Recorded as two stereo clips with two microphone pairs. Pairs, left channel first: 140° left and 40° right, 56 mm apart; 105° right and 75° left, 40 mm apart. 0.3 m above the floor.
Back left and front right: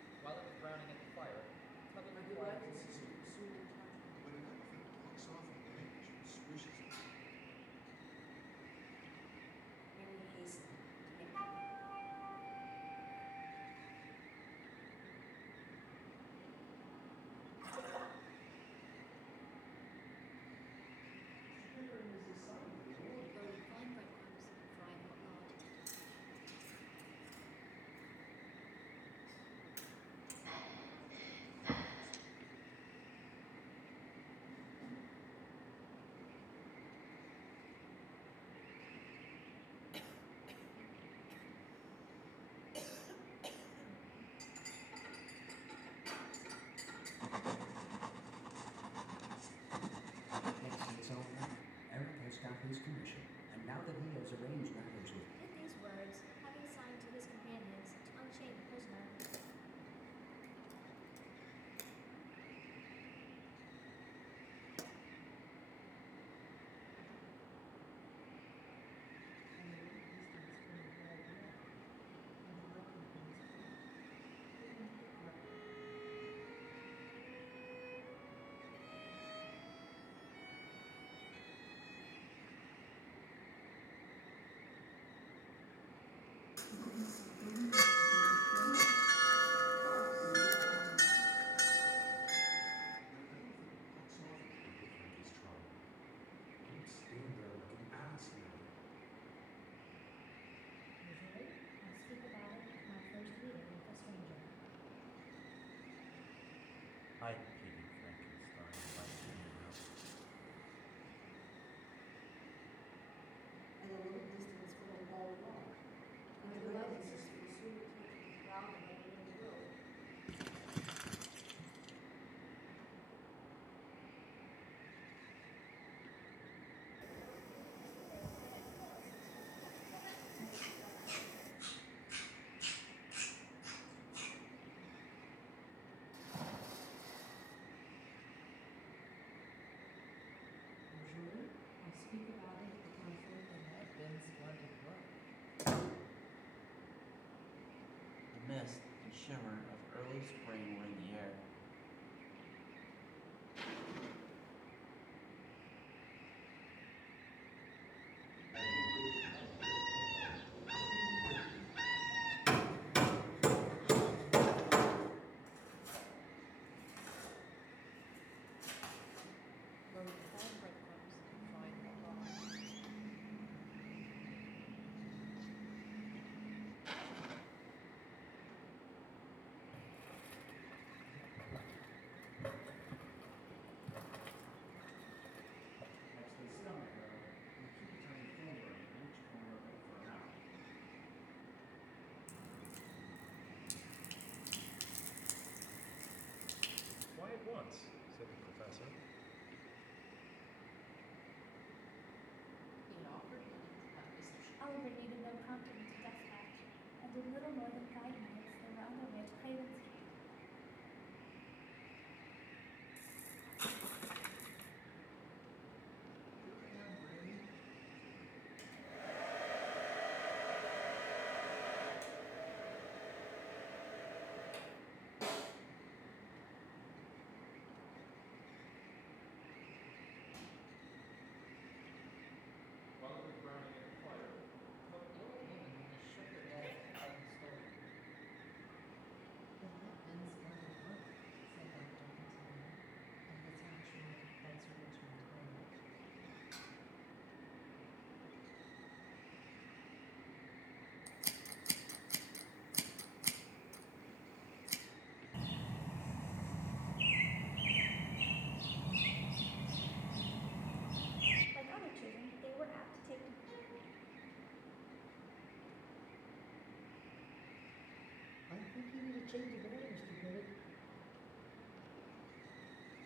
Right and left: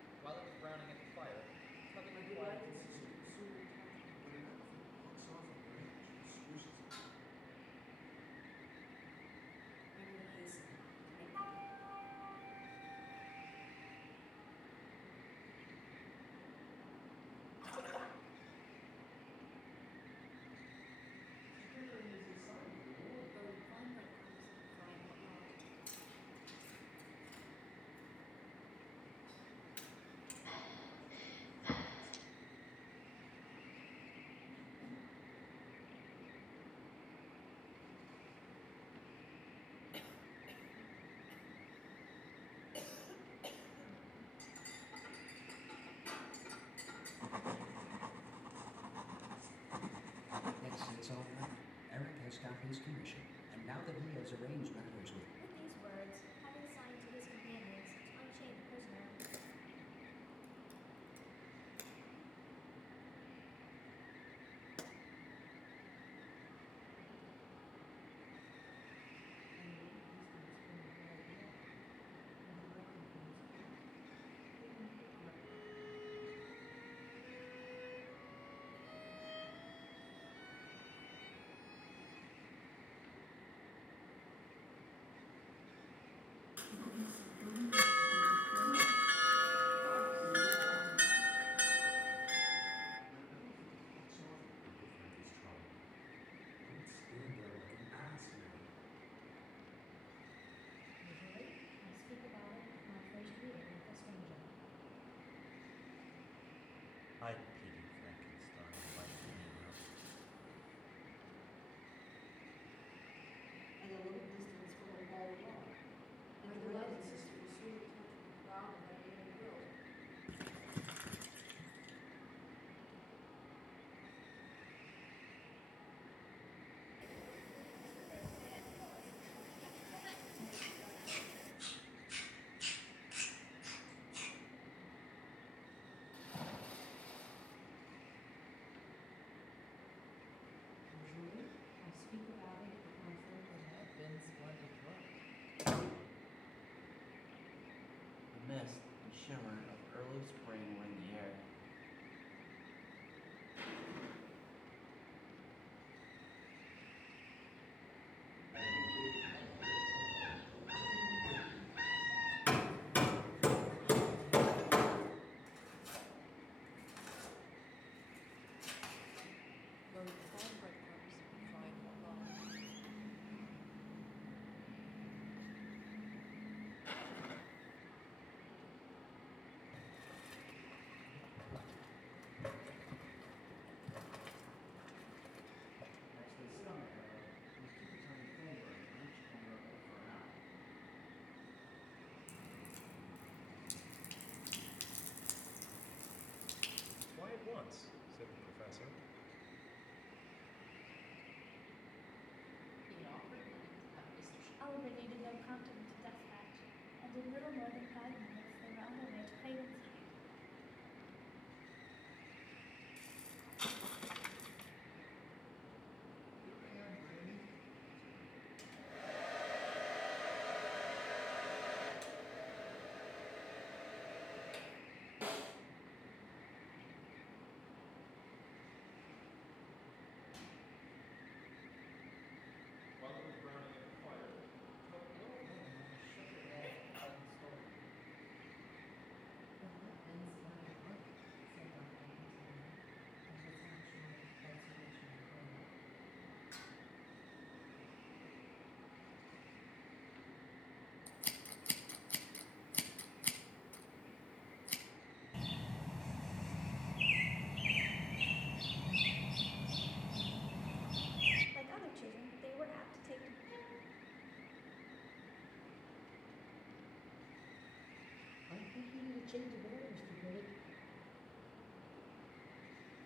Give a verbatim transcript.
While it was browning at the fire, Tubman required to so, so when an elephant walks off an edge and swishes it. Eric has got his commission, and now that he has arranged matters with... With these words, having signed to his companions to unchain the prisoner... I pity Frankenstein by anyone else. And a little distance from a wall walk. And the love sister was soon touched with the ground and letting it go. Speak about it with my friend. It had been splendid work. The mist and shimmer of early spring were in the air. Why at once? Said the professor. He offered Oliver needed no prompting to dispatch, and in little more than five minutes they were on their way to Clayton Street. While it was browning at the fire, Tubman shook it off out of the stove. The weapons were at work, said Doctor Continue, and the actual observation of the I think you need a change of air, Mister Critic.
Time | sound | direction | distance
0.2 | a man speaking | 135° left | 1.0 m
2.1 | a woman speaking | 95° left | 3.5 m
4.2 | a man speaking | 70° left | 3 m
6.9 | dishes clattering | straight behind | 7.5 m
10.0 | a woman speaking | 135° right | 4 m
11.3 | a flute | 60° left | 0.6 m
17.6 | a splash | 45° right | 3 m
21.4 | a man speaking | 120° left | 7 m
23.3 | a woman speaking | 55° left | 3 m
25.6 | chewing | 70° right | 4 m
30.4 | breathing | 80° right | 1.4 m
34.5 | a whoosh | 135° right | 6.5 m
39.9 | a cough | 140° right | 1.4 m
44.4 | cutlery clinking | 145° right | 4 m
47.2 | writing | 50° left | 0.5 m
50.6 | a man speaking | 160° left | 1.7 m
55.4 | a woman speaking | 135° right | 2.5 m
59.2 | a camera shutter | 105° left | 1.1 m
64.8 | a pop | 35° right | 0.8 m
69.5 | a woman speaking | 120° left | 3 m
75.4 | a violin | 130° right | 5.5 m
86.6 | a chime | 120° left | 0.7 m
93.1 | a man speaking | 135° left | 3.5 m
94.6 | a man speaking | 80° left | 5 m
101.0 | a woman speaking | 115° left | 1.4 m
107.2 | a man speaking | 145° left | 1.2 m
108.7 | a gunshot | 60° left | 2.5 m
113.8 | a woman speaking | 50° right | 3.5 m
116.5 | a woman speaking | 170° left | 7.5 m
120.3 | crumpling | 40° left | 0.7 m
127.0 | frying | 160° left | 1.0 m
130.5 | chewing | 165° left | 6.5 m
136.1 | a splash | 55° right | 4.5 m
140.9 | a woman speaking | straight behind | 7.5 m
143.5 | a woman speaking | 95° left | 1.4 m
145.6 | a door slam | 140° left | 1.3 m
148.3 | a man speaking | 30° left | 1.7 m
153.6 | a zipper | 65° left | 3 m
158.5 | a scream | 65° left | 3.5 m
162.5 | hammering | 145° right | 2 m
165.5 | tearing paper | 160° left | 3.5 m
169.9 | a woman speaking | 175° right | 1.1 m
171.3 | a squeak | 40° left | 0.8 m
176.8 | a zipper | 115° right | 0.6 m
179.7 | boiling | 135° left | 1.1 m
186.1 | a man speaking | 160° right | 7.5 m
192.3 | dripping | 85° right | 1.2 m
197.2 | a man speaking | 5° right | 1.1 m
202.9 | a woman speaking | 145° left | 4.5 m
204.6 | a woman speaking | 135° left | 2 m
213.0 | an explosion | 175° right | 0.6 m
216.4 | a man speaking | 155° right | 3 m
218.6 | a hair dryer | 175° left | 3 m
225.2 | a snare drum | 115° left | 4.5 m
230.3 | a microwave | 155° left | 6.5 m
233.0 | a man speaking | 160° left | 2.5 m
235.1 | a man speaking | 150° right | 7 m
236.6 | a sneeze | 95° right | 1.4 m
239.6 | a woman speaking | 60° left | 2.5 m
246.5 | dishes clattering | 115° right | 2.5 m
251.1 | scissors | 65° right | 0.8 m
255.3 | a bird | 175° left | 0.7 m
261.6 | a woman speaking | 170° left | 1.0 m
263.5 | a violin | 140° right | 5.5 m
268.5 | a man speaking | 110° left | 1.2 m